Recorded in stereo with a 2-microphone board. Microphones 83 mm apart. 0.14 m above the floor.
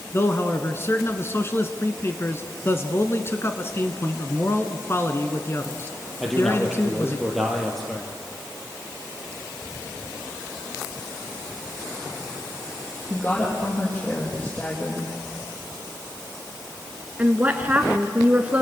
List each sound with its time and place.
0.1 s a man speaking: 30° left (ahead or behind), 1.6 m
6.2 s a man speaking: centre (ahead or behind), 4 m
13.1 s a woman speaking: 25° left (ahead or behind), 5 m
17.2 s a woman speaking: 20° right (ahead or behind), 1.4 m